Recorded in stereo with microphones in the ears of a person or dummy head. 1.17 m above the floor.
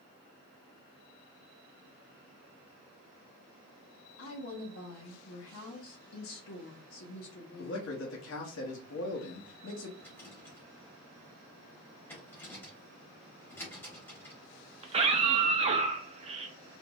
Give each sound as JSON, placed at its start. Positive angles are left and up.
{"t": 4.2, "sound": "a woman speaking", "side_deg": 65, "distance_m": 1.0}
{"t": 7.6, "sound": "a man speaking", "side_deg": 65, "distance_m": 1.0}
{"t": 10.0, "sound": "a rattle", "side_deg": 10, "distance_m": 1.1}
{"t": 14.8, "sound": "a scream", "side_deg": -30, "distance_m": 0.6}